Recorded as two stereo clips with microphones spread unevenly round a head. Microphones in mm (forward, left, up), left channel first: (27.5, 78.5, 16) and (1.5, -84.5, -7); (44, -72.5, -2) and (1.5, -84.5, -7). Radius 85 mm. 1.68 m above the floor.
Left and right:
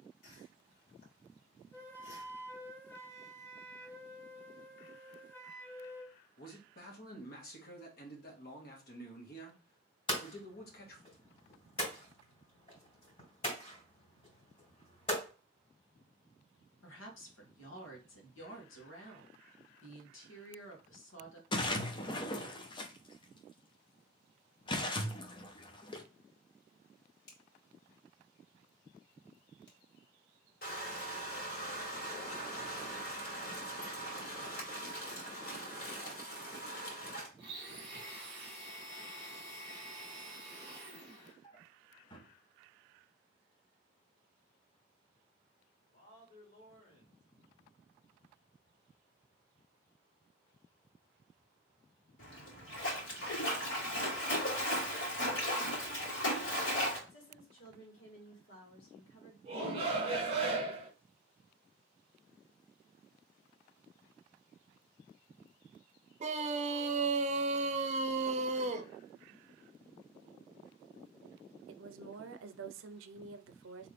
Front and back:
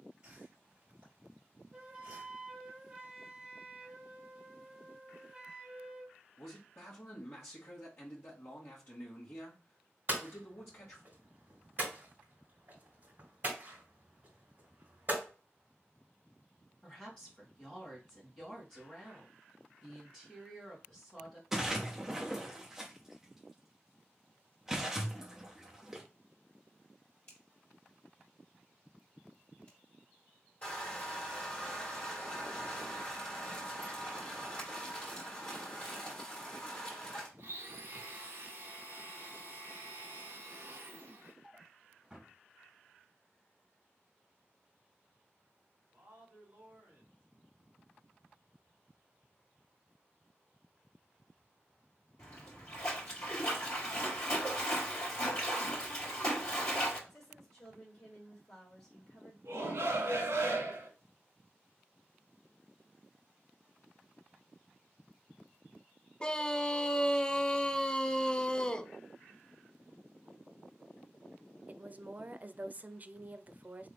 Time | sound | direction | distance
0.2 | a whoosh | 120° left | 2.5 m
1.7 | a flute | 135° left | 0.7 m
6.4 | a man speaking | 55° left | 1.6 m
10.1 | hammering | 135° left | 3 m
16.8 | a woman speaking | 100° left | 1.8 m
21.5 | a splash | 105° left | 0.6 m
27.3 | a finger snap | 70° left | 2.5 m
30.6 | crushing | 70° left | 2.5 m
37.4 | a blender | 160° right | 1.9 m
41.4 | a drawer | 115° left | 1.3 m
45.9 | a man speaking | 135° left | 2.5 m
52.2 | a splash | 70° left | 2.5 m
57.1 | a woman speaking | 70° left | 2.5 m
59.5 | a shout | 155° right | 1.9 m
66.2 | a scream | 50° right | 0.8 m
71.7 | a woman speaking | 110° right | 0.6 m